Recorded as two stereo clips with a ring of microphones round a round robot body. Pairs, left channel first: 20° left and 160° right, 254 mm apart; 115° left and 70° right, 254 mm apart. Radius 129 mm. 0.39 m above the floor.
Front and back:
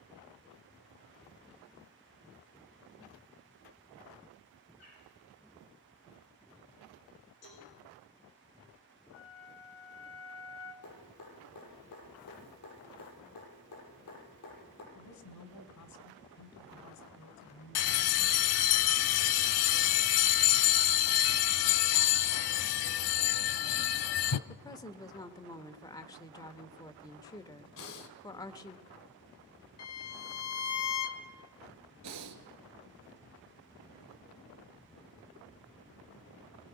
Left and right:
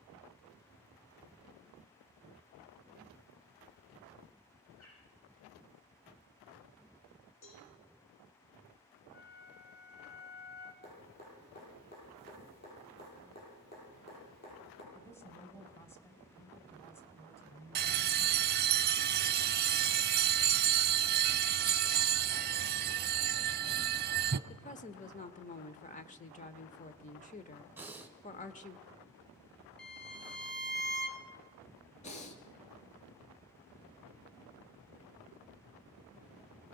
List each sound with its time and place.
4.8 s a bird: 70° left, 9.5 m
7.4 s a cowbell: 70° left, 8 m
9.1 s a flute: 60° left, 2.5 m
10.8 s dripping: 60° left, 10 m
14.9 s a woman speaking: 35° left, 2.5 m
17.8 s a bell: 10° right, 0.5 m
24.5 s a woman speaking: 85° left, 1.1 m
27.8 s breathing: 15° left, 2.0 m
29.8 s a violin: 25° left, 1.7 m
32.0 s breathing: 175° left, 2 m